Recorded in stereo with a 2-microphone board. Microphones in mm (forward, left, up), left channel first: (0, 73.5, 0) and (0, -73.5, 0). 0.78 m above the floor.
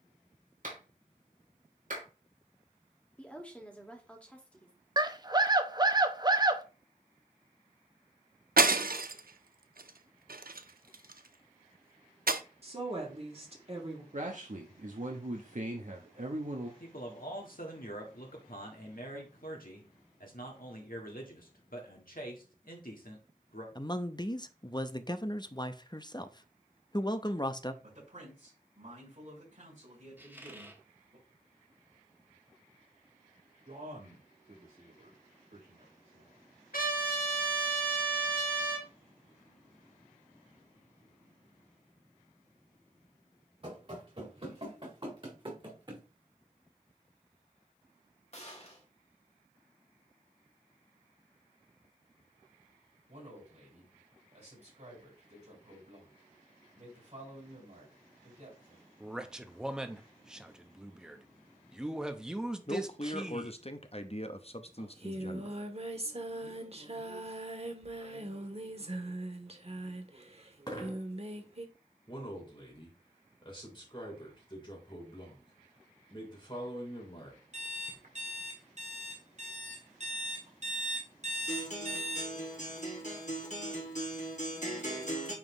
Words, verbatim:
The ocean is a rough Alcestis. So at least every Rashleigh is one who would fain have everyone. People of all southern Europe look upon a married clergy as not only irreligious, but unchaste, indecent. Among these was the governor's wife herself, who welcomed Rosta. But the prince, mindful of the counsel he had been given. John, said the sailor. One old lady, a subscriber to the Drapeau Blanc, made the following remark. The depth. Wretched woman, shouted Bluebeard. You have used no this clear key. or distinct idea of substance in general. You are my sunshine, my only sunshine. You make me... One old lady, a subscriber to the Drapeau Blanc, made the following remark.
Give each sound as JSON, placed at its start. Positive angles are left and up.
{"t": 0.6, "sound": "a clap", "side_deg": -65, "distance_m": 2.5}
{"t": 3.2, "sound": "a woman speaking", "side_deg": 5, "distance_m": 1.6}
{"t": 5.0, "sound": "a scream", "side_deg": -30, "distance_m": 0.8}
{"t": 8.6, "sound": "breaking glass", "side_deg": -80, "distance_m": 0.5}
{"t": 12.6, "sound": "a woman speaking", "side_deg": -45, "distance_m": 1.8}
{"t": 14.1, "sound": "a man speaking", "side_deg": -60, "distance_m": 0.8}
{"t": 16.8, "sound": "a man speaking", "side_deg": 75, "distance_m": 1.3}
{"t": 23.8, "sound": "a man speaking", "side_deg": 30, "distance_m": 0.5}
{"t": 27.8, "sound": "a man speaking", "side_deg": -55, "distance_m": 4.5}
{"t": 30.2, "sound": "a squeak", "side_deg": -15, "distance_m": 0.9}
{"t": 33.6, "sound": "a man speaking", "side_deg": -65, "distance_m": 3.0}
{"t": 36.7, "sound": "a trumpet", "side_deg": 80, "distance_m": 3.0}
{"t": 43.6, "sound": "running footsteps", "side_deg": -40, "distance_m": 3.5}
{"t": 48.3, "sound": "a gunshot", "side_deg": 45, "distance_m": 2.0}
{"t": 53.1, "sound": "a man speaking", "side_deg": -50, "distance_m": 5.0}
{"t": 59.0, "sound": "a man speaking", "side_deg": -5, "distance_m": 0.7}
{"t": 62.7, "sound": "a man speaking", "side_deg": 40, "distance_m": 0.7}
{"t": 64.8, "sound": "singing", "side_deg": -45, "distance_m": 0.8}
{"t": 70.7, "sound": "a dropped coin", "side_deg": 30, "distance_m": 2.5}
{"t": 72.1, "sound": "a man speaking", "side_deg": 35, "distance_m": 3.0}
{"t": 77.5, "sound": "an alarm clock", "side_deg": -55, "distance_m": 1.5}
{"t": 81.5, "sound": "a guitar", "side_deg": 60, "distance_m": 3.0}